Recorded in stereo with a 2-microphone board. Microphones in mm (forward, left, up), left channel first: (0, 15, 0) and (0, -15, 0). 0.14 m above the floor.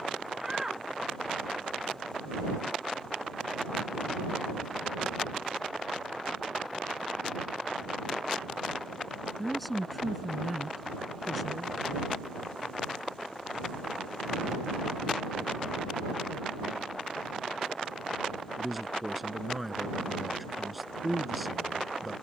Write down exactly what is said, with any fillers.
There is some truth in that, for sure. It is, of course, undeniable that the light comes through the ceiling, but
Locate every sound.
0.4 s a shout: 20° right (ahead or behind)
9.4 s a woman speaking: centre (ahead or behind)
18.6 s a man speaking: 5° right (ahead or behind)